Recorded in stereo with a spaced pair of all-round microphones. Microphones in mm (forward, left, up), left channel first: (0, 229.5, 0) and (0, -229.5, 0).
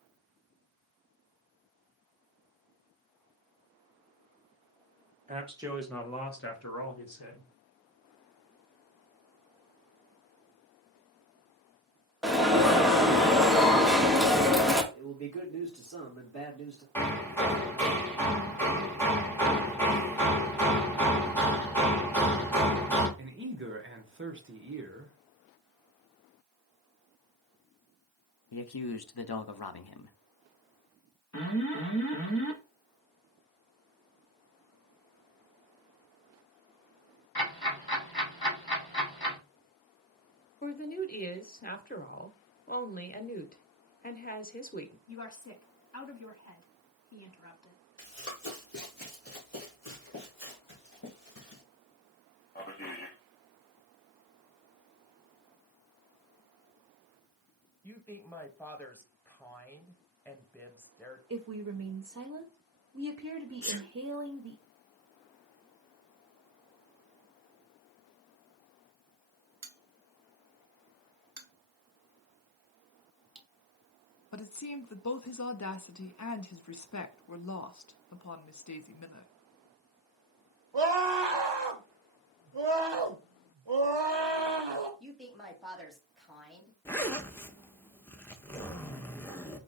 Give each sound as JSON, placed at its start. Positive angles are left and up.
{"t": 5.3, "sound": "a man speaking", "side_deg": -15, "distance_m": 1.4}
{"t": 12.2, "sound": "an alarm", "side_deg": 0, "distance_m": 1.0}
{"t": 14.9, "sound": "a man speaking", "side_deg": 35, "distance_m": 2.5}
{"t": 16.9, "sound": "hammering", "side_deg": 5, "distance_m": 1.3}
{"t": 23.2, "sound": "a man speaking", "side_deg": -25, "distance_m": 0.8}
{"t": 28.5, "sound": "a man speaking", "side_deg": 55, "distance_m": 0.5}
{"t": 31.3, "sound": "an alarm", "side_deg": 30, "distance_m": 1.2}
{"t": 37.4, "sound": "ticking", "side_deg": 55, "distance_m": 1.7}
{"t": 40.6, "sound": "a woman speaking", "side_deg": 20, "distance_m": 0.7}
{"t": 45.1, "sound": "a woman speaking", "side_deg": 35, "distance_m": 0.8}
{"t": 48.0, "sound": "running footsteps", "side_deg": 25, "distance_m": 3.5}
{"t": 52.5, "sound": "a man speaking", "side_deg": 20, "distance_m": 0.9}
{"t": 57.8, "sound": "a woman speaking", "side_deg": 5, "distance_m": 0.9}
{"t": 61.3, "sound": "a woman speaking", "side_deg": -35, "distance_m": 0.5}
{"t": 63.6, "sound": "a sneeze", "side_deg": 50, "distance_m": 2.0}
{"t": 69.6, "sound": "a bell", "side_deg": -50, "distance_m": 0.8}
{"t": 74.3, "sound": "a woman speaking", "side_deg": 40, "distance_m": 0.5}
{"t": 80.7, "sound": "a scream", "side_deg": -65, "distance_m": 0.7}
{"t": 85.0, "sound": "a woman speaking", "side_deg": 0, "distance_m": 2.0}
{"t": 86.8, "sound": "a zipper", "side_deg": 5, "distance_m": 0.5}